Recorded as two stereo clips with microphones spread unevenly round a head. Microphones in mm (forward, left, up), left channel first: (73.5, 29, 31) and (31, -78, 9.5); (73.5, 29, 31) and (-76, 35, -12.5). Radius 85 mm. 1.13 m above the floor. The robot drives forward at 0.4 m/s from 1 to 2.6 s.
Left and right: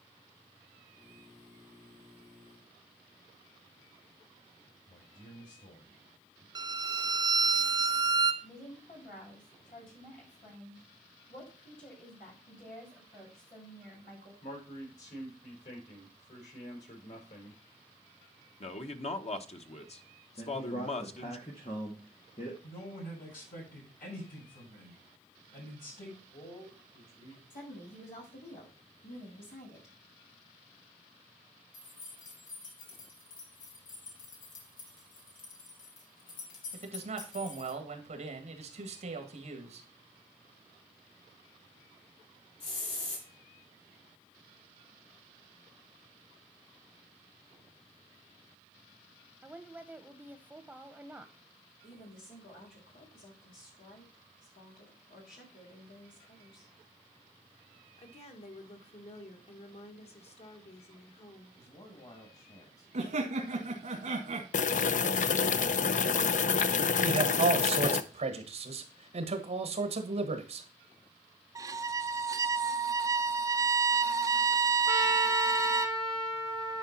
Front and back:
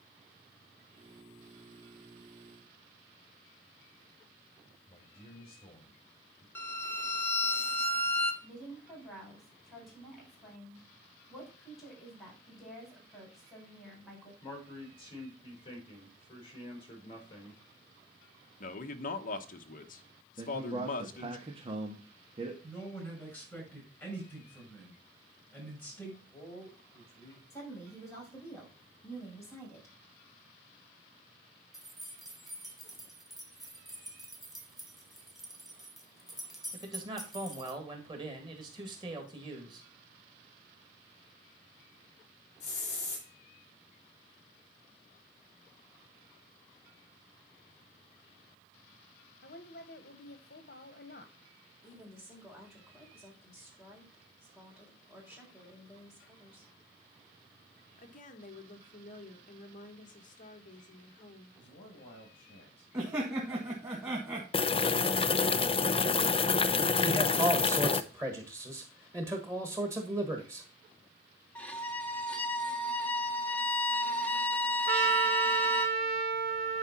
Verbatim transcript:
Dear Storm. Knitting her brows, Tartina exclaimed, "What creature is that who dares approach so near Michael?" Marguerite seemed to be thinking, for she answered nothing. No, he had not lost his wits. His then father he brought must the package home. It... No one had expected anything from them. And instinct all retreat. Suddenly he was off the wheel, kneeling beside it. If it does not foam well when put in, it is too stale to use. I wonder whether it will be a full ball or not. Even the single outer cloak is often striped, spotted, or checkered in various colors. Again, they would look familiar and remind us of stargazing at home. There's one wild chance. He had all sorts of prejudices and took all sorts of liberties.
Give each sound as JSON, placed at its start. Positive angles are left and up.
{"t": 4.9, "sound": "a man speaking", "azimuth_deg": 50, "distance_m": 5.0}
{"t": 6.5, "sound": "a violin", "azimuth_deg": -90, "distance_m": 0.8}
{"t": 8.4, "sound": "a woman speaking", "azimuth_deg": 85, "distance_m": 5.0}
{"t": 14.4, "sound": "a man speaking", "azimuth_deg": 55, "distance_m": 5.0}
{"t": 18.6, "sound": "a man speaking", "azimuth_deg": 35, "distance_m": 1.1}
{"t": 20.4, "sound": "a man speaking", "azimuth_deg": 125, "distance_m": 1.6}
{"t": 22.6, "sound": "a man speaking", "azimuth_deg": 75, "distance_m": 6.5}
{"t": 26.2, "sound": "a man speaking", "azimuth_deg": 65, "distance_m": 6.0}
{"t": 27.5, "sound": "a woman speaking", "azimuth_deg": 70, "distance_m": 5.5}
{"t": 31.7, "sound": "keys jangling", "azimuth_deg": 90, "distance_m": 2.0}
{"t": 36.7, "sound": "a man speaking", "azimuth_deg": -125, "distance_m": 2.0}
{"t": 42.6, "sound": "a hiss", "azimuth_deg": 40, "distance_m": 4.5}
{"t": 49.4, "sound": "a woman speaking", "azimuth_deg": -40, "distance_m": 0.9}
{"t": 51.8, "sound": "a woman speaking", "azimuth_deg": 90, "distance_m": 4.0}
{"t": 58.0, "sound": "a woman speaking", "azimuth_deg": 40, "distance_m": 1.7}
{"t": 61.6, "sound": "a man speaking", "azimuth_deg": 35, "distance_m": 2.5}
{"t": 62.9, "sound": "laughter", "azimuth_deg": -115, "distance_m": 1.8}
{"t": 64.5, "sound": "boiling", "azimuth_deg": 60, "distance_m": 0.6}
{"t": 67.0, "sound": "a man speaking", "azimuth_deg": -115, "distance_m": 1.5}
{"t": 71.5, "sound": "a violin", "azimuth_deg": -55, "distance_m": 0.6}
{"t": 74.9, "sound": "a trumpet", "azimuth_deg": 155, "distance_m": 2.0}